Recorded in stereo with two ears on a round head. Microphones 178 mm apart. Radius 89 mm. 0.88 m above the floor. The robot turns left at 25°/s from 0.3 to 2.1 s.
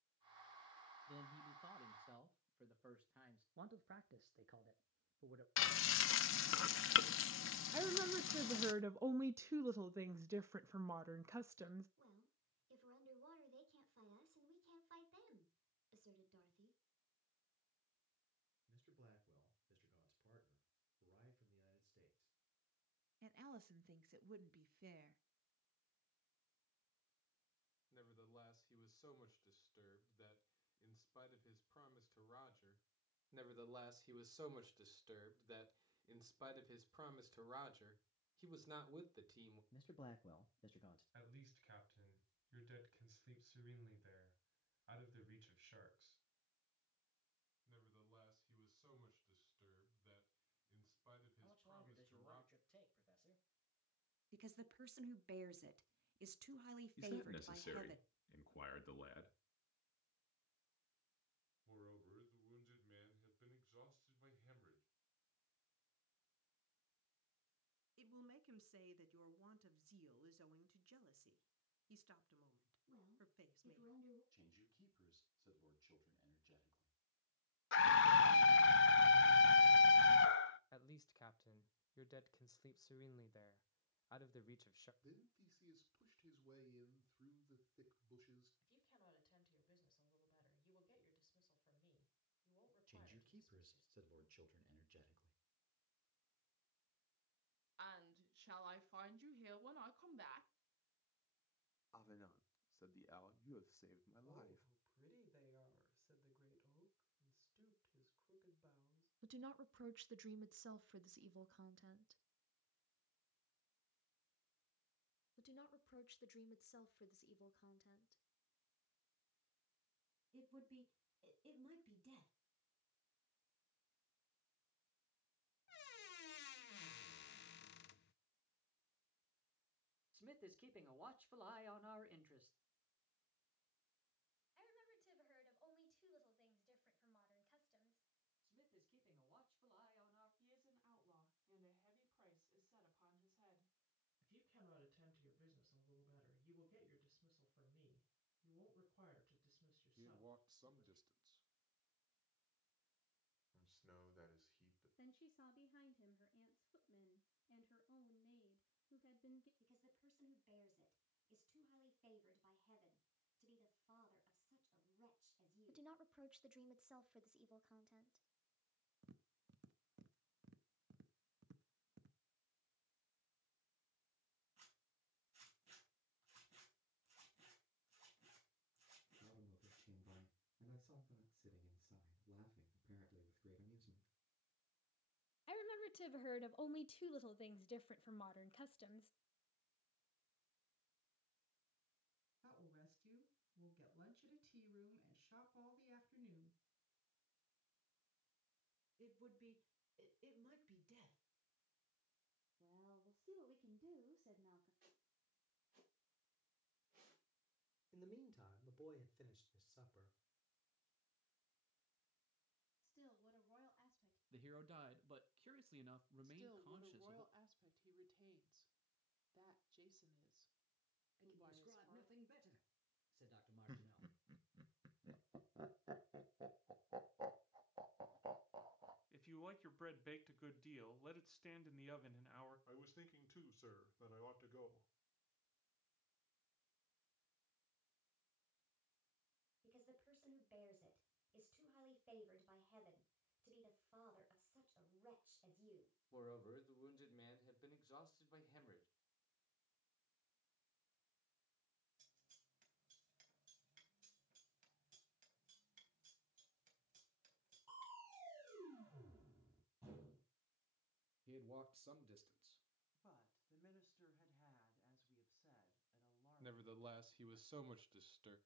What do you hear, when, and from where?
1.1 s a man speaking: 30° right (ahead or behind), 1.4 m; by 3.5 s 10° right (ahead or behind), 1.4 m
3.6 s a man speaking: 55° right (ahead or behind), 0.7 m
5.6 s frying: 70° left (ahead or behind), 0.7 m
7.7 s a woman speaking: 15° right (ahead or behind), 0.6 m
12.0 s a woman speaking: 65° right (ahead or behind), 3 m
18.7 s a man speaking: 55° right (ahead or behind), 3 m
23.2 s a woman speaking: 50° right (ahead or behind), 1.1 m
27.9 s a man speaking: 20° left (ahead or behind), 2.5 m
33.3 s a man speaking: 20° right (ahead or behind), 2.5 m
39.7 s a man speaking: 25° left (ahead or behind), 1.0 m
41.1 s a man speaking: 60° right (ahead or behind), 6.5 m
47.7 s a man speaking: 20° right (ahead or behind), 8 m
51.4 s a man speaking: 5° left (ahead or behind), 5 m
54.3 s a woman speaking: 55° right (ahead or behind), 1.3 m
57.0 s a man speaking: 50° left (ahead or behind), 1.1 m
61.7 s a man speaking: 70° right (ahead or behind), 5.5 m
68.0 s a woman speaking: 75° right (ahead or behind), 1.4 m
72.9 s a woman speaking: 50° right (ahead or behind), 9 m
74.3 s a man speaking: 20° right (ahead or behind), 6 m
77.7 s a scream: 65° left (ahead or behind), 0.9 m
80.7 s a man speaking: 20° left (ahead or behind), 0.8 m
85.0 s a man speaking: 15° right (ahead or behind), 6.5 m
88.6 s a woman speaking: 25° left (ahead or behind), 5.5 m
92.9 s a man speaking: 45° right (ahead or behind), 2.5 m
97.8 s a woman speaking: 55° right (ahead or behind), 1.5 m
101.9 s a man speaking: 15° left (ahead or behind), 1.1 m
104.2 s a woman speaking: 15° right (ahead or behind), 4.5 m
109.2 s a woman speaking: 65° right (ahead or behind), 1.1 m
115.4 s a woman speaking: 55° left (ahead or behind), 1.2 m
120.3 s a woman speaking: 30° right (ahead or behind), 6 m
125.7 s a squeak: 55° left (ahead or behind), 0.5 m
130.1 s a man speaking: 10° right (ahead or behind), 2.5 m
134.6 s a woman speaking: centre (ahead or behind), 5.5 m
138.4 s a man speaking: 30° right (ahead or behind), 6.5 m
140.4 s a woman speaking: 25° right (ahead or behind), 6.5 m
144.2 s a woman speaking: 55° right (ahead or behind), 7.5 m
150.0 s a man speaking: 20° right (ahead or behind), 1.4 m
153.5 s a man speaking: centre (ahead or behind), 3.5 m
155.0 s a woman speaking: 45° left (ahead or behind), 1.8 m
159.6 s a woman speaking: 40° right (ahead or behind), 7.5 m
165.7 s a woman speaking: 5° right (ahead or behind), 1.4 m
169.0 s tapping: 60° right (ahead or behind), 0.9 m
174.6 s a zipper: 35° right (ahead or behind), 6.5 m
179.2 s a man speaking: 30° right (ahead or behind), 7.5 m
185.5 s a woman speaking: 25° left (ahead or behind), 0.9 m
192.4 s a woman speaking: 55° right (ahead or behind), 7.5 m
199.0 s a woman speaking: 35° right (ahead or behind), 4.5 m
202.6 s a woman speaking: 35° right (ahead or behind), 2.5 m
204.8 s footsteps: 45° right (ahead or behind), 9 m
207.9 s a man speaking: centre (ahead or behind), 2.5 m
212.8 s a woman speaking: 10° left (ahead or behind), 5 m
214.3 s a man speaking: 30° right (ahead or behind), 1.1 m
216.2 s a woman speaking: 25° right (ahead or behind), 1.8 m
221.2 s a man speaking: 55° right (ahead or behind), 1.9 m
223.7 s laughter: 25° right (ahead or behind), 1.6 m
229.1 s a man speaking: centre (ahead or behind), 2.0 m
232.7 s a man speaking: 15° left (ahead or behind), 3 m
239.6 s a woman speaking: 10° right (ahead or behind), 4.5 m
246.1 s a man speaking: 20° left (ahead or behind), 2.5 m
252.0 s scissors: 40° right (ahead or behind), 4 m
257.7 s crushing: 15° right (ahead or behind), 7 m
261.3 s a man speaking: 30° right (ahead or behind), 1.9 m
262.9 s a woman speaking: 10° left (ahead or behind), 4.5 m
266.4 s a man speaking: 25° right (ahead or behind), 1.3 m